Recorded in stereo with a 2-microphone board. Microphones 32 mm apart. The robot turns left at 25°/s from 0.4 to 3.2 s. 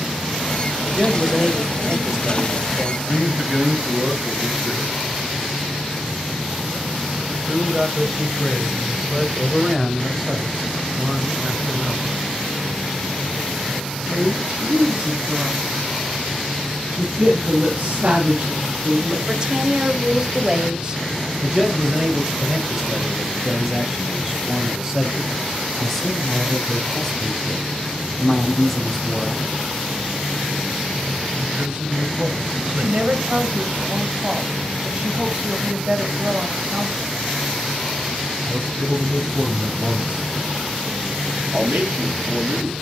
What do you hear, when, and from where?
0.8 s a man speaking: 20° right (ahead or behind), 1.5 m; by 3.0 s 15° right (ahead or behind), 1.5 m
3.1 s a man speaking: 10° right (ahead or behind), 1.9 m
7.5 s a man speaking: 5° right (ahead or behind), 1.0 m
14.1 s a woman speaking: 60° right (ahead or behind), 3.5 m
19.3 s a woman speaking: 25° right (ahead or behind), 0.9 m
21.4 s a man speaking: 20° right (ahead or behind), 1.5 m
25.8 s a man speaking: 10° left (ahead or behind), 1.8 m
31.4 s a man speaking: 40° right (ahead or behind), 1.8 m
32.8 s a woman speaking: 40° right (ahead or behind), 1.3 m
38.4 s a man speaking: 60° right (ahead or behind), 2.5 m
41.5 s a man speaking: 70° right (ahead or behind), 3 m